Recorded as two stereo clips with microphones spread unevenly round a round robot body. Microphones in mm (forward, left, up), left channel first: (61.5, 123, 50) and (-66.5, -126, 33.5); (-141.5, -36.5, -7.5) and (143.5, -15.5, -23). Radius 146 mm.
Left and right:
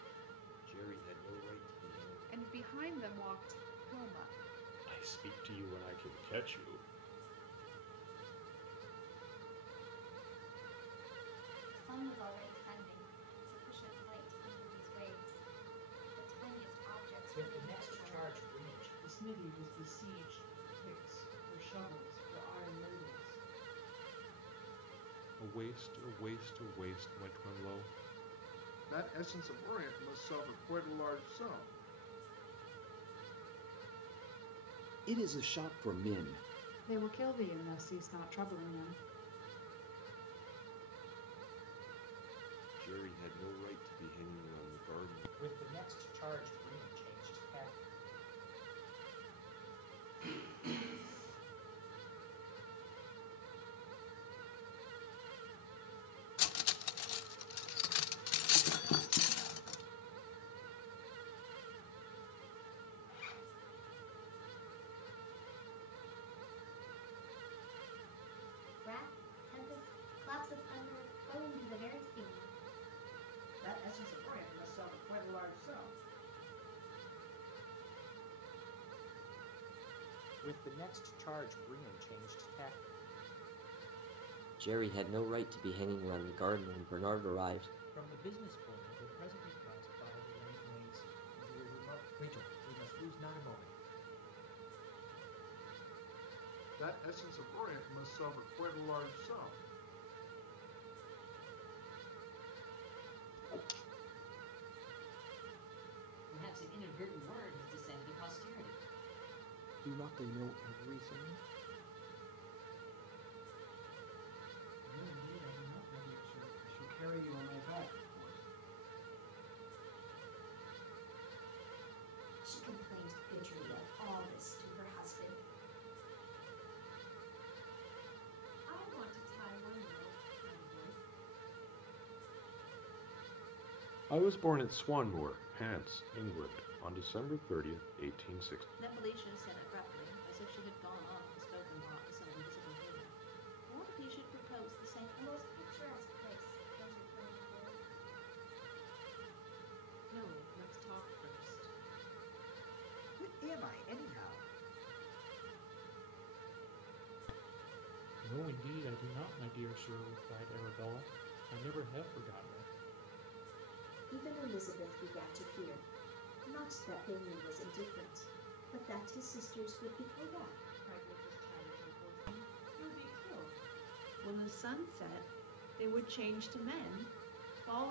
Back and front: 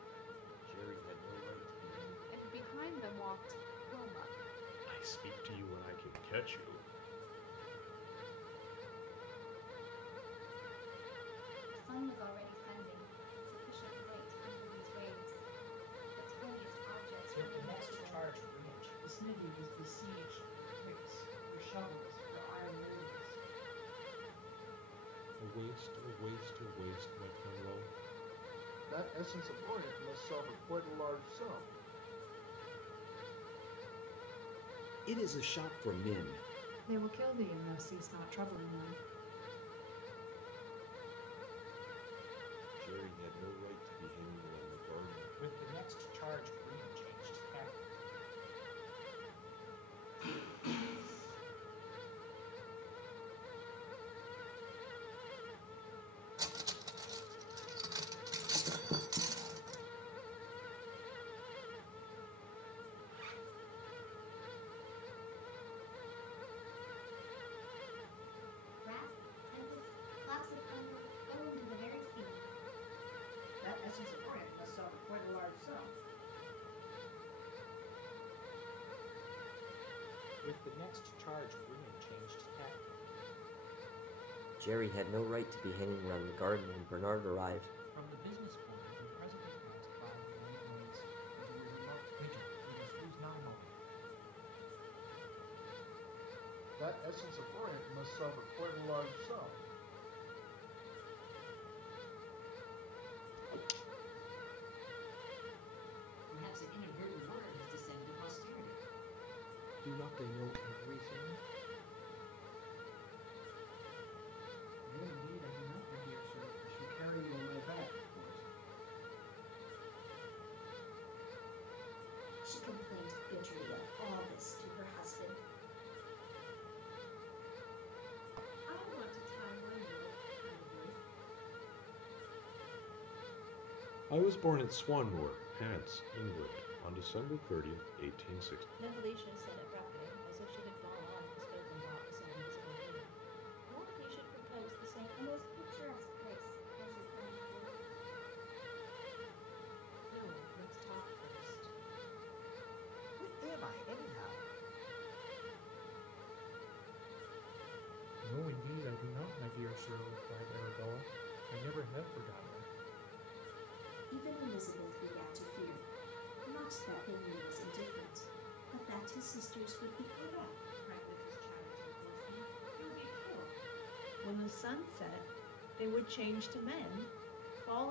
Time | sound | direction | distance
0.7 | a man speaking | 95° left | 1.5 m
2.3 | a woman speaking | 110° right | 1.0 m
4.9 | a man speaking | 170° right | 1.4 m
11.7 | a woman speaking | 125° right | 4.5 m
17.3 | a man speaking | 175° right | 8.5 m
19.0 | a woman speaking | 175° left | 6 m
25.4 | a man speaking | 25° right | 0.8 m
28.9 | a man speaking | 65° left | 1.0 m
35.1 | a man speaking | 140° right | 1.0 m
36.9 | a woman speaking | 30° left | 1.3 m
42.8 | a man speaking | 35° left | 0.8 m
45.4 | a man speaking | 170° left | 3 m
50.2 | throat clearing | 175° right | 3 m
56.4 | cutlery clinking | 75° left | 0.5 m
63.1 | a zipper | 50° left | 2 m
68.8 | a woman speaking | 150° left | 6 m
73.6 | a man speaking | 150° right | 6.5 m
80.4 | a man speaking | 130° left | 0.7 m
84.6 | a man speaking | 65° right | 1.0 m
88.0 | a man speaking | 5° left | 1.8 m
92.2 | a man speaking | 20° left | 1.5 m
96.8 | a man speaking | 75° left | 1.4 m
103.4 | a whoosh | 140° left | 1.2 m
106.3 | a man speaking | 150° left | 5 m
109.8 | a man speaking | 80° right | 0.7 m
114.9 | a man speaking | 95° right | 5.5 m
116.6 | a man speaking | 125° right | 4.5 m
122.4 | a woman speaking | 130° right | 7 m
128.7 | a woman speaking | 135° right | 4.5 m
134.1 | a man speaking | 150° left | 0.8 m
138.8 | a woman speaking | 60° left | 1.6 m
145.2 | a woman speaking | 120° right | 7 m
150.1 | a woman speaking | 130° right | 1.0 m
153.2 | a man speaking | 105° left | 1.4 m
158.2 | a man speaking | 65° right | 1.6 m
164.1 | a woman speaking | 145° left | 6 m
170.1 | a woman speaking | 165° left | 5 m
174.2 | a woman speaking | 135° right | 1.6 m